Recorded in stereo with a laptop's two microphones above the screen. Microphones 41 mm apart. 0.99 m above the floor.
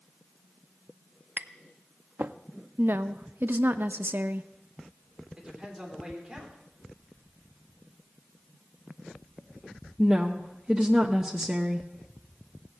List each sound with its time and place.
1.4 s tapping: 50° right (ahead or behind), 0.6 m
2.8 s a woman speaking: 55° right (ahead or behind), 0.7 m
5.4 s a woman speaking: 5° right (ahead or behind), 3 m
10.0 s a woman speaking: 15° right (ahead or behind), 1.0 m